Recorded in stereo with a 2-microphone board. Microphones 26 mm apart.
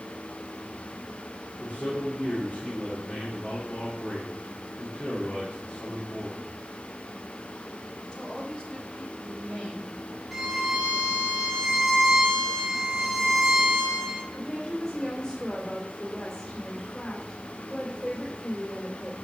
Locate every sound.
1.6 s a man speaking: 70° left (ahead or behind), 3 m
8.1 s a woman speaking: 40° left (ahead or behind), 4 m
10.3 s a violin: centre (ahead or behind), 2 m
14.3 s a woman speaking: 35° left (ahead or behind), 3 m